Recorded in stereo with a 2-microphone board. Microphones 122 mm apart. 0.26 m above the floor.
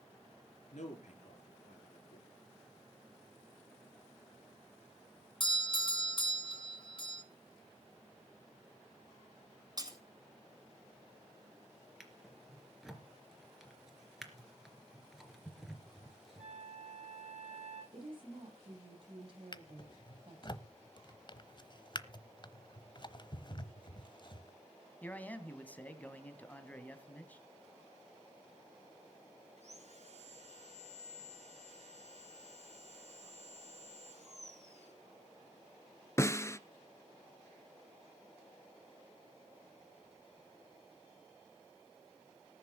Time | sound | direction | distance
0.7 | a man speaking | 75° left (ahead or behind) | 4.5 m
5.4 | a doorbell | 45° left (ahead or behind) | 3 m
9.8 | breaking glass | 30° right (ahead or behind) | 2 m
12.0 | a drawer | 5° right (ahead or behind) | 2.5 m
16.4 | a flute | 70° right (ahead or behind) | 6 m
17.9 | a woman speaking | 45° right (ahead or behind) | 10 m
19.5 | a drawer | 40° left (ahead or behind) | 0.8 m
25.0 | a man speaking | 15° left (ahead or behind) | 2.0 m
29.6 | sawing | 65° right (ahead or behind) | 4 m
36.2 | a snare drum | 25° left (ahead or behind) | 0.7 m